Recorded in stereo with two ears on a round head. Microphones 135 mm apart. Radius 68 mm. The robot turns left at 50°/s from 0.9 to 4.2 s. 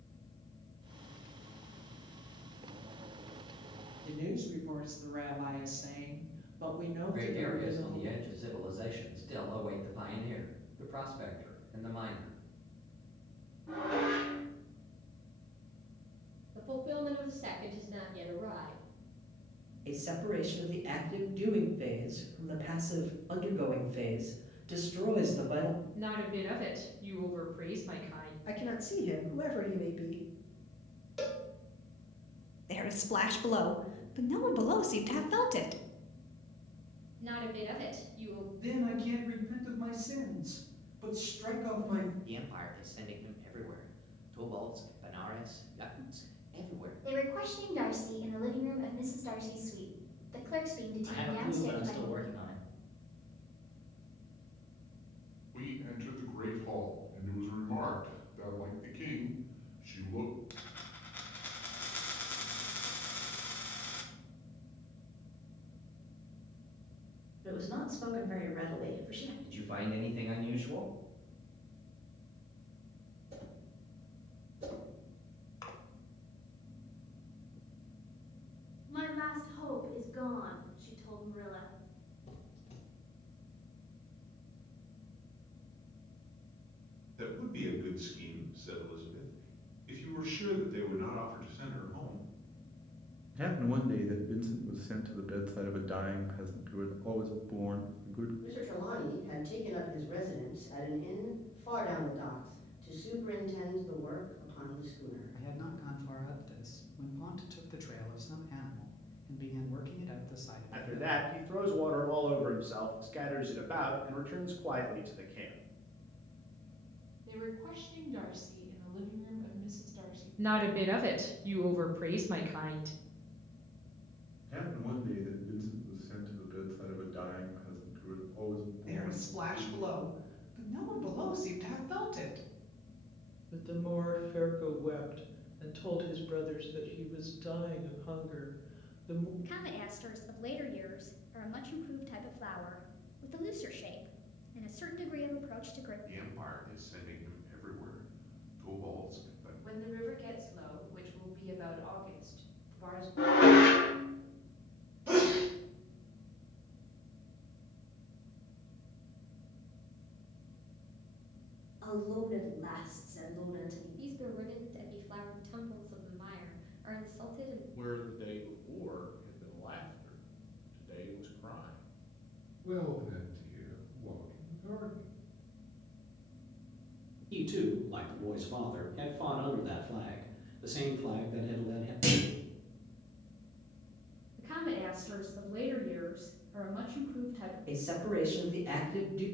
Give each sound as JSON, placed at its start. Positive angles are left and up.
{"t": 4.0, "sound": "a woman speaking", "side_deg": -55, "distance_m": 1.2}
{"t": 7.1, "sound": "a man speaking", "side_deg": -35, "distance_m": 1.5}
{"t": 13.7, "sound": "dishes clattering", "side_deg": 5, "distance_m": 1.3}
{"t": 16.6, "sound": "a woman speaking", "side_deg": -45, "distance_m": 0.7}
{"t": 19.9, "sound": "a man speaking", "side_deg": -45, "distance_m": 1.2}
{"t": 25.9, "sound": "a woman speaking", "side_deg": -15, "distance_m": 0.8}
{"t": 28.5, "sound": "a man speaking", "side_deg": 40, "distance_m": 0.6}
{"t": 31.2, "sound": "a cowbell", "side_deg": 0, "distance_m": 1.0}
{"t": 32.7, "sound": "a woman speaking", "side_deg": 45, "distance_m": 0.6}
{"t": 37.2, "sound": "a woman speaking", "side_deg": -45, "distance_m": 1.0}
{"t": 38.5, "sound": "a man speaking", "side_deg": -25, "distance_m": 2.0}
{"t": 42.2, "sound": "a man speaking", "side_deg": -35, "distance_m": 0.8}
{"t": 47.0, "sound": "a woman speaking", "side_deg": -20, "distance_m": 2.5}
{"t": 51.1, "sound": "a man speaking", "side_deg": 35, "distance_m": 1.1}
{"t": 55.5, "sound": "a man speaking", "side_deg": 50, "distance_m": 1.7}
{"t": 60.5, "sound": "a dropped coin", "side_deg": 10, "distance_m": 0.6}
{"t": 67.4, "sound": "a woman speaking", "side_deg": 5, "distance_m": 2.0}
{"t": 69.4, "sound": "a man speaking", "side_deg": -40, "distance_m": 2.5}
{"t": 73.3, "sound": "a whoosh", "side_deg": -40, "distance_m": 2.5}
{"t": 75.6, "sound": "a splash", "side_deg": 20, "distance_m": 0.6}
{"t": 78.9, "sound": "a woman speaking", "side_deg": 30, "distance_m": 1.7}
{"t": 82.3, "sound": "a squeak", "side_deg": 45, "distance_m": 0.9}
{"t": 87.2, "sound": "a man speaking", "side_deg": -55, "distance_m": 2.0}
{"t": 93.3, "sound": "a man speaking", "side_deg": -10, "distance_m": 0.7}
{"t": 98.4, "sound": "a man speaking", "side_deg": 30, "distance_m": 1.8}
{"t": 105.3, "sound": "a man speaking", "side_deg": 25, "distance_m": 0.9}
{"t": 110.7, "sound": "a man speaking", "side_deg": -10, "distance_m": 0.8}
{"t": 117.3, "sound": "a woman speaking", "side_deg": -25, "distance_m": 1.1}
{"t": 120.4, "sound": "a woman speaking", "side_deg": -15, "distance_m": 0.5}
{"t": 124.5, "sound": "a man speaking", "side_deg": 0, "distance_m": 2.5}
{"t": 128.9, "sound": "a woman speaking", "side_deg": -10, "distance_m": 1.4}
{"t": 133.5, "sound": "a woman speaking", "side_deg": 5, "distance_m": 1.2}
{"t": 139.4, "sound": "a woman speaking", "side_deg": 50, "distance_m": 0.6}
{"t": 146.1, "sound": "a man speaking", "side_deg": -15, "distance_m": 1.0}
{"t": 149.6, "sound": "a woman speaking", "side_deg": 10, "distance_m": 2.5}
{"t": 153.2, "sound": "dishes clattering", "side_deg": 75, "distance_m": 0.7}
{"t": 155.1, "sound": "a sneeze", "side_deg": -15, "distance_m": 1.1}
{"t": 161.8, "sound": "a woman speaking", "side_deg": 60, "distance_m": 1.8}
{"t": 164.0, "sound": "a woman speaking", "side_deg": -35, "distance_m": 0.9}
{"t": 167.7, "sound": "a man speaking", "side_deg": 25, "distance_m": 0.7}
{"t": 172.6, "sound": "a man speaking", "side_deg": -60, "distance_m": 1.6}
{"t": 177.3, "sound": "a man speaking", "side_deg": -30, "distance_m": 0.9}
{"t": 182.0, "sound": "a clunk", "side_deg": -50, "distance_m": 1.9}
{"t": 184.4, "sound": "a woman speaking", "side_deg": -15, "distance_m": 0.8}
{"t": 187.7, "sound": "a man speaking", "side_deg": -15, "distance_m": 2.0}